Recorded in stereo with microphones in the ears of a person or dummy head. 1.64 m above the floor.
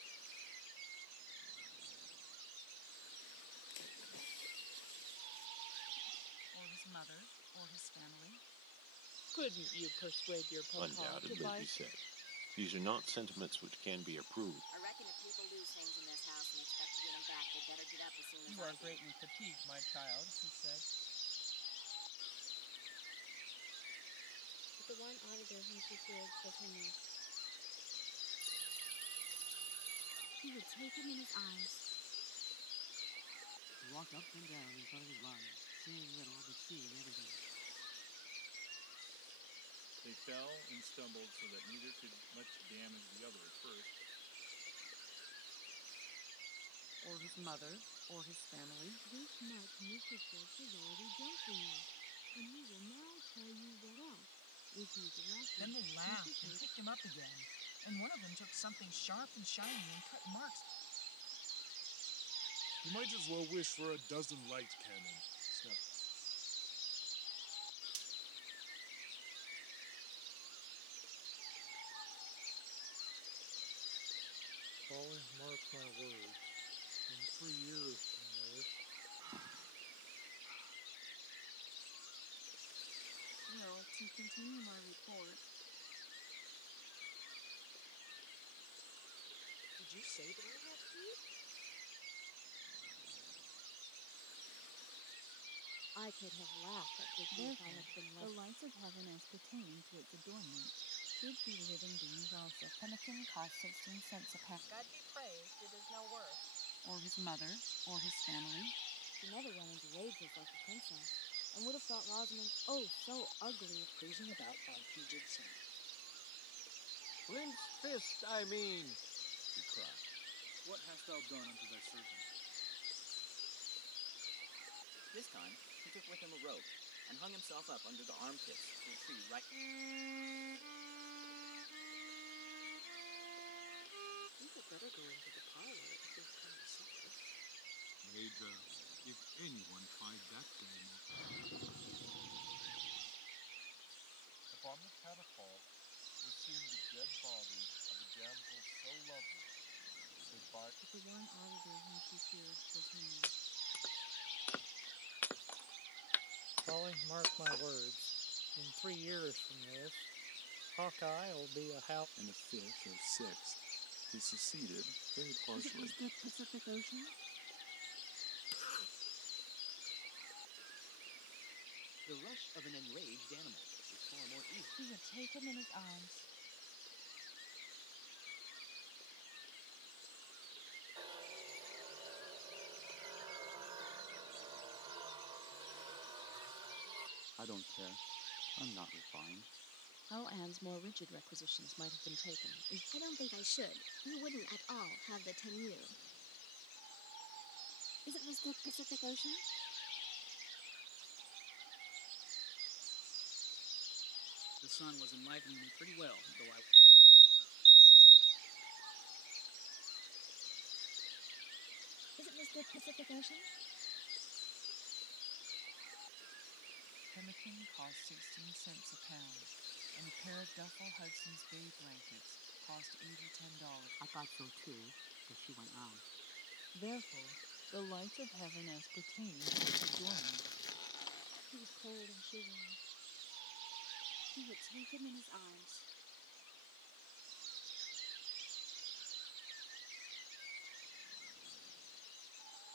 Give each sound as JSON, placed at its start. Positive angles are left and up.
{"t": 3.7, "sound": "a splash", "side_deg": 65}
{"t": 6.5, "sound": "a woman speaking", "side_deg": 75}
{"t": 9.3, "sound": "a woman speaking", "side_deg": 40}
{"t": 10.8, "sound": "a man speaking", "side_deg": -40}
{"t": 14.7, "sound": "a woman speaking", "side_deg": 70}
{"t": 18.5, "sound": "a woman speaking", "side_deg": 0}
{"t": 24.8, "sound": "a woman speaking", "side_deg": 55}
{"t": 28.4, "sound": "a phone ringing", "side_deg": -40}
{"t": 30.4, "sound": "a woman speaking", "side_deg": 45}
{"t": 33.8, "sound": "a man speaking", "side_deg": 30}
{"t": 40.0, "sound": "a man speaking", "side_deg": -65}
{"t": 47.0, "sound": "a woman speaking", "side_deg": -15}
{"t": 49.0, "sound": "a woman speaking", "side_deg": 35}
{"t": 55.6, "sound": "a woman speaking", "side_deg": 80}
{"t": 59.6, "sound": "a gunshot", "side_deg": 35}
{"t": 62.8, "sound": "a man speaking", "side_deg": -40}
{"t": 67.9, "sound": "frying", "side_deg": -75}
{"t": 74.9, "sound": "a man speaking", "side_deg": -50}
{"t": 79.2, "sound": "breathing", "side_deg": -25}
{"t": 83.5, "sound": "a woman speaking", "side_deg": 70}
{"t": 89.8, "sound": "a woman speaking", "side_deg": 55}
{"t": 96.0, "sound": "a woman speaking", "side_deg": 15}
{"t": 97.3, "sound": "a woman speaking", "side_deg": -70}
{"t": 102.8, "sound": "a woman speaking", "side_deg": -25}
{"t": 104.7, "sound": "a woman speaking", "side_deg": -25}
{"t": 106.8, "sound": "a woman speaking", "side_deg": 20}
{"t": 109.2, "sound": "a woman speaking", "side_deg": 25}
{"t": 114.0, "sound": "a man speaking", "side_deg": 50}
{"t": 117.3, "sound": "a man speaking", "side_deg": 15}
{"t": 120.7, "sound": "a man speaking", "side_deg": -55}
{"t": 125.1, "sound": "a man speaking", "side_deg": -55}
{"t": 129.5, "sound": "a violin", "side_deg": -60}
{"t": 134.4, "sound": "a woman speaking", "side_deg": 65}
{"t": 138.0, "sound": "a man speaking", "side_deg": 80}
{"t": 141.1, "sound": "a whoosh", "side_deg": 75}
{"t": 144.5, "sound": "a man speaking", "side_deg": 10}
{"t": 150.8, "sound": "a woman speaking", "side_deg": -75}
{"t": 153.2, "sound": "chopping", "side_deg": 20}
{"t": 156.7, "sound": "a man speaking", "side_deg": -45}
{"t": 162.2, "sound": "a man speaking", "side_deg": -70}
{"t": 165.6, "sound": "a woman speaking", "side_deg": -80}
{"t": 168.5, "sound": "a zipper", "side_deg": 30}
{"t": 172.1, "sound": "a man speaking", "side_deg": 45}
{"t": 174.8, "sound": "a woman speaking", "side_deg": 35}
{"t": 181.0, "sound": "a zipper", "side_deg": -35}
{"t": 187.4, "sound": "a man speaking", "side_deg": -15}
{"t": 190.1, "sound": "a woman speaking", "side_deg": 25}
{"t": 192.9, "sound": "a woman speaking", "side_deg": 65}
{"t": 198.1, "sound": "a woman speaking", "side_deg": 25}
{"t": 204.6, "sound": "a man speaking", "side_deg": 65}
{"t": 206.7, "sound": "a fire alarm", "side_deg": -35}
{"t": 212.2, "sound": "a woman speaking", "side_deg": 50}
{"t": 217.1, "sound": "a woman speaking", "side_deg": -65}
{"t": 224.0, "sound": "a man speaking", "side_deg": -20}
{"t": 226.7, "sound": "a woman speaking", "side_deg": 30}
{"t": 229.4, "sound": "crumpling", "side_deg": 25}
{"t": 231.5, "sound": "a woman speaking", "side_deg": 30}
{"t": 234.4, "sound": "a woman speaking", "side_deg": -65}